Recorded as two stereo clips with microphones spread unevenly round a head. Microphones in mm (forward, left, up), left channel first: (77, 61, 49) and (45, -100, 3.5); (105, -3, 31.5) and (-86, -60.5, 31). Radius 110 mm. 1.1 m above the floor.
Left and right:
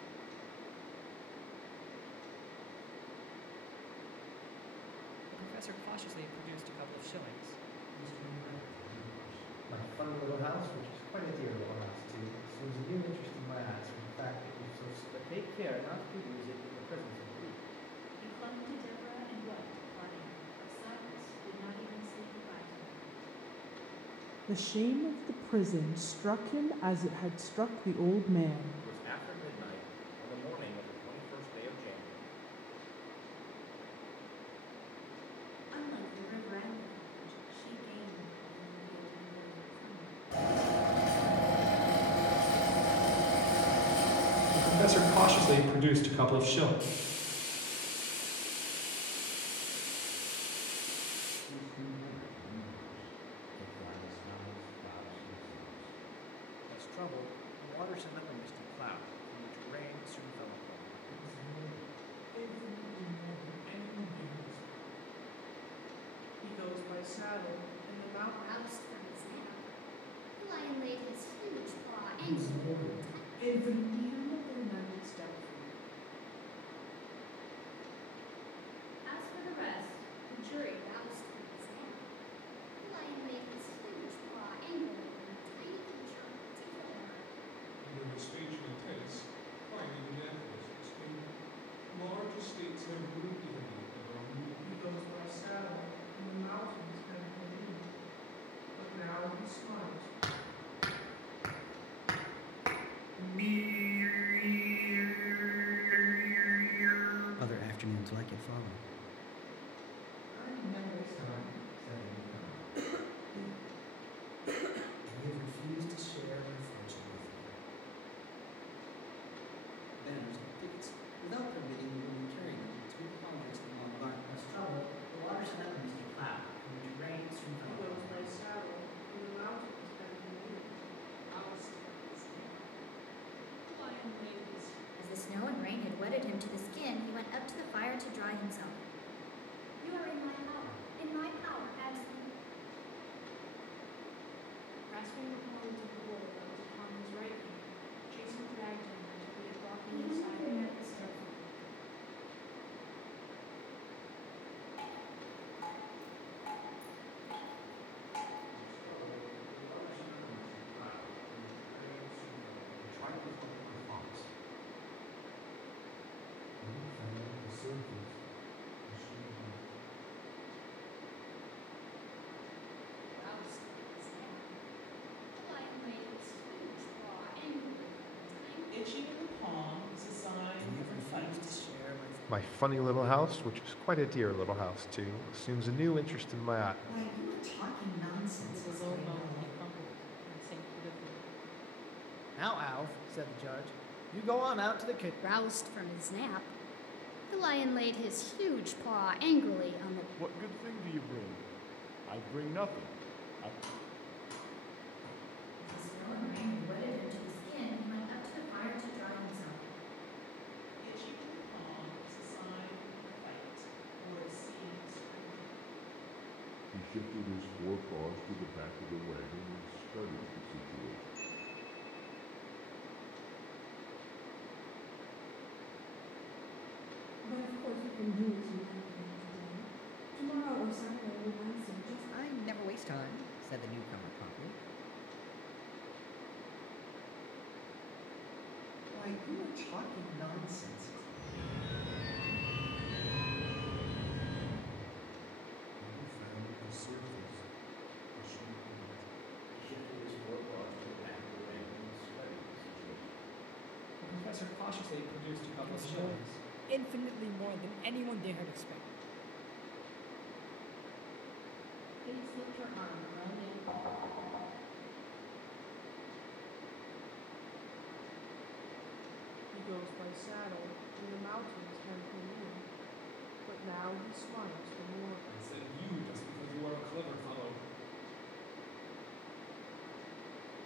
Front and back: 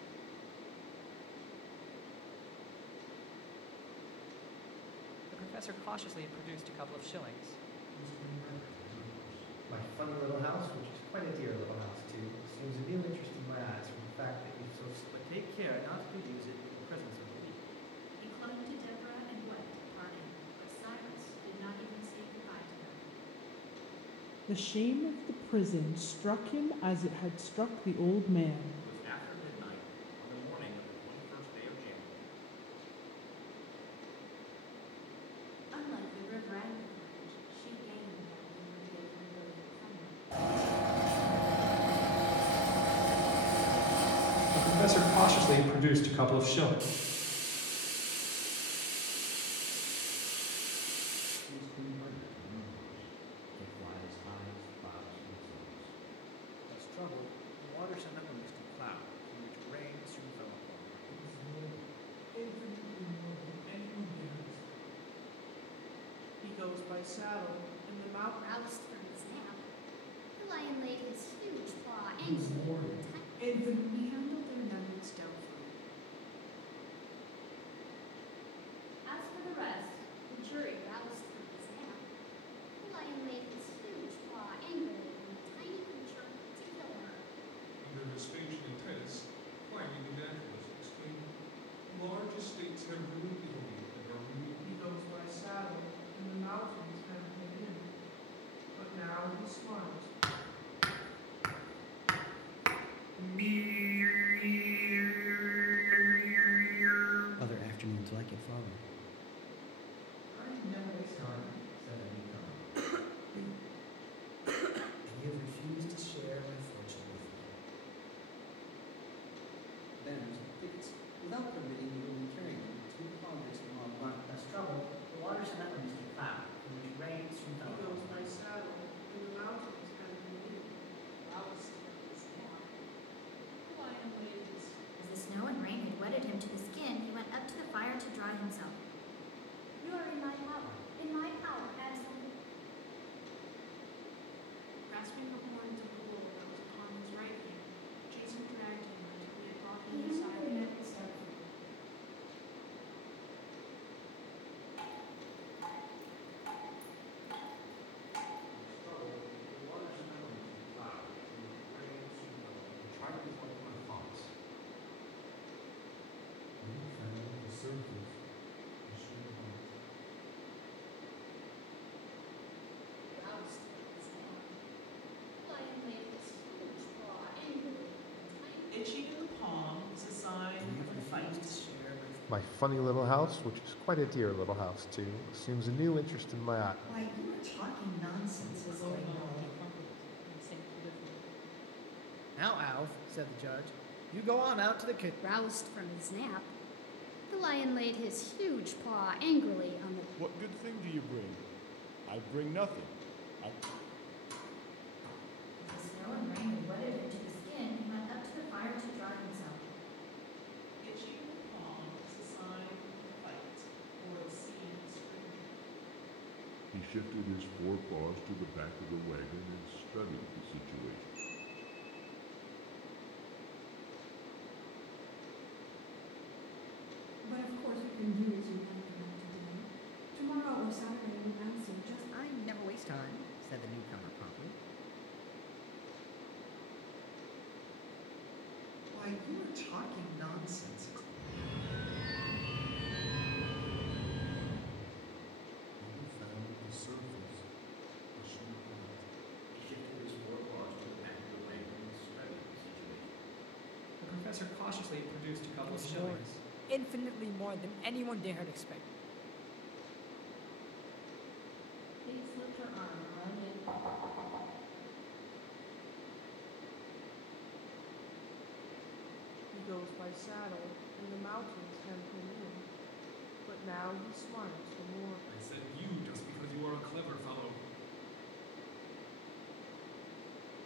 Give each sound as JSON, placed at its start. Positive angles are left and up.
{"t": 5.3, "sound": "a man speaking", "azimuth_deg": -80, "distance_m": 0.9}
{"t": 7.9, "sound": "a man speaking", "azimuth_deg": -60, "distance_m": 4.0}
{"t": 9.7, "sound": "a man speaking", "azimuth_deg": 145, "distance_m": 2.0}
{"t": 15.1, "sound": "a man speaking", "azimuth_deg": 180, "distance_m": 1.5}
{"t": 18.2, "sound": "a woman speaking", "azimuth_deg": 165, "distance_m": 3.0}
{"t": 24.5, "sound": "a woman speaking", "azimuth_deg": -40, "distance_m": 0.6}
{"t": 28.8, "sound": "a man speaking", "azimuth_deg": 5, "distance_m": 1.6}
{"t": 35.7, "sound": "a woman speaking", "azimuth_deg": 105, "distance_m": 3.0}
{"t": 40.3, "sound": "a drill", "azimuth_deg": 115, "distance_m": 6.5}
{"t": 44.5, "sound": "a man speaking", "azimuth_deg": -55, "distance_m": 3.5}
{"t": 46.8, "sound": "frying", "azimuth_deg": 140, "distance_m": 3.5}
{"t": 51.5, "sound": "a man speaking", "azimuth_deg": 130, "distance_m": 1.5}
{"t": 56.7, "sound": "a man speaking", "azimuth_deg": 55, "distance_m": 1.2}
{"t": 61.1, "sound": "a man speaking", "azimuth_deg": 95, "distance_m": 5.0}
{"t": 66.4, "sound": "a woman speaking", "azimuth_deg": 135, "distance_m": 1.6}
{"t": 68.4, "sound": "a woman speaking", "azimuth_deg": -130, "distance_m": 2.0}
{"t": 72.2, "sound": "a man speaking", "azimuth_deg": 110, "distance_m": 6.5}
{"t": 73.9, "sound": "a woman speaking", "azimuth_deg": 165, "distance_m": 1.8}
{"t": 79.0, "sound": "a woman speaking", "azimuth_deg": 125, "distance_m": 2.5}
{"t": 80.8, "sound": "a woman speaking", "azimuth_deg": -70, "distance_m": 3.5}
{"t": 87.8, "sound": "a man speaking", "azimuth_deg": 145, "distance_m": 3.5}
{"t": 94.6, "sound": "a woman speaking", "azimuth_deg": 120, "distance_m": 7.0}
{"t": 100.2, "sound": "hammering", "azimuth_deg": -170, "distance_m": 1.2}
{"t": 103.2, "sound": "singing", "azimuth_deg": -130, "distance_m": 1.7}
{"t": 107.4, "sound": "a man speaking", "azimuth_deg": 65, "distance_m": 0.6}
{"t": 110.3, "sound": "a man speaking", "azimuth_deg": 130, "distance_m": 5.5}
{"t": 112.8, "sound": "a cough", "azimuth_deg": -150, "distance_m": 0.8}
{"t": 115.1, "sound": "a man speaking", "azimuth_deg": -115, "distance_m": 3.5}
{"t": 120.0, "sound": "a man speaking", "azimuth_deg": 90, "distance_m": 2.5}
{"t": 124.3, "sound": "a man speaking", "azimuth_deg": 110, "distance_m": 5.0}
{"t": 127.6, "sound": "a woman speaking", "azimuth_deg": 150, "distance_m": 4.5}
{"t": 131.2, "sound": "a woman speaking", "azimuth_deg": -95, "distance_m": 5.0}
{"t": 135.0, "sound": "a woman speaking", "azimuth_deg": 50, "distance_m": 1.6}
{"t": 139.8, "sound": "a woman speaking", "azimuth_deg": -90, "distance_m": 4.0}
{"t": 144.9, "sound": "a woman speaking", "azimuth_deg": 170, "distance_m": 2.5}
{"t": 149.9, "sound": "a woman speaking", "azimuth_deg": 105, "distance_m": 6.5}
{"t": 154.8, "sound": "dripping", "azimuth_deg": 145, "distance_m": 4.0}
{"t": 158.6, "sound": "a man speaking", "azimuth_deg": 100, "distance_m": 4.0}
{"t": 162.8, "sound": "a man speaking", "azimuth_deg": -50, "distance_m": 5.0}
{"t": 166.6, "sound": "a man speaking", "azimuth_deg": -155, "distance_m": 1.4}
{"t": 173.2, "sound": "a woman speaking", "azimuth_deg": -95, "distance_m": 5.0}
{"t": 178.7, "sound": "a woman speaking", "azimuth_deg": -160, "distance_m": 3.0}
{"t": 180.6, "sound": "a man speaking", "azimuth_deg": -25, "distance_m": 2.5}
{"t": 182.3, "sound": "a man speaking", "azimuth_deg": -35, "distance_m": 0.6}
{"t": 186.8, "sound": "a woman speaking", "azimuth_deg": 110, "distance_m": 5.0}
{"t": 188.5, "sound": "a woman speaking", "azimuth_deg": -30, "distance_m": 1.2}
{"t": 192.4, "sound": "a man speaking", "azimuth_deg": -175, "distance_m": 0.8}
{"t": 195.2, "sound": "a woman speaking", "azimuth_deg": 60, "distance_m": 0.7}
{"t": 200.2, "sound": "a man speaking", "azimuth_deg": -155, "distance_m": 0.7}
{"t": 203.6, "sound": "tapping", "azimuth_deg": 150, "distance_m": 2.0}
{"t": 205.6, "sound": "a woman speaking", "azimuth_deg": 120, "distance_m": 6.5}
{"t": 210.8, "sound": "a woman speaking", "azimuth_deg": 135, "distance_m": 6.5}
{"t": 216.7, "sound": "a man speaking", "azimuth_deg": -165, "distance_m": 0.6}
{"t": 221.2, "sound": "a chime", "azimuth_deg": 110, "distance_m": 7.5}
{"t": 227.2, "sound": "a woman speaking", "azimuth_deg": 165, "distance_m": 1.4}
{"t": 232.1, "sound": "a man speaking", "azimuth_deg": 40, "distance_m": 0.6}
{"t": 238.9, "sound": "a woman speaking", "azimuth_deg": 165, "distance_m": 2.5}
{"t": 241.1, "sound": "a phone ringing", "azimuth_deg": 105, "distance_m": 6.5}
{"t": 245.8, "sound": "a man speaking", "azimuth_deg": -95, "distance_m": 1.8}
{"t": 249.5, "sound": "a man speaking", "azimuth_deg": 155, "distance_m": 3.0}
{"t": 254.0, "sound": "a man speaking", "azimuth_deg": 150, "distance_m": 1.7}
{"t": 255.6, "sound": "a man speaking", "azimuth_deg": -75, "distance_m": 0.6}
{"t": 262.1, "sound": "a woman speaking", "azimuth_deg": -50, "distance_m": 2.0}
{"t": 263.7, "sound": "knocking", "azimuth_deg": 135, "distance_m": 1.9}
{"t": 269.5, "sound": "a woman speaking", "azimuth_deg": -55, "distance_m": 1.0}
{"t": 275.3, "sound": "a man speaking", "azimuth_deg": -170, "distance_m": 2.0}